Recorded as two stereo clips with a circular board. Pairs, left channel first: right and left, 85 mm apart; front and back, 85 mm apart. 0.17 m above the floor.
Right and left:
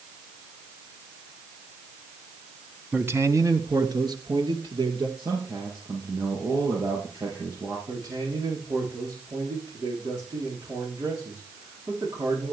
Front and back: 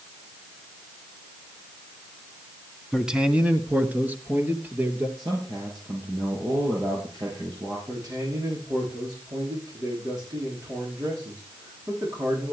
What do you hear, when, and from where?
2.9 s a man speaking: 100° left, 1.1 m; by 5.1 s 115° left, 3.5 m
5.2 s a man speaking: 145° left, 5.5 m
7.9 s a man speaking: 140° left, 9.5 m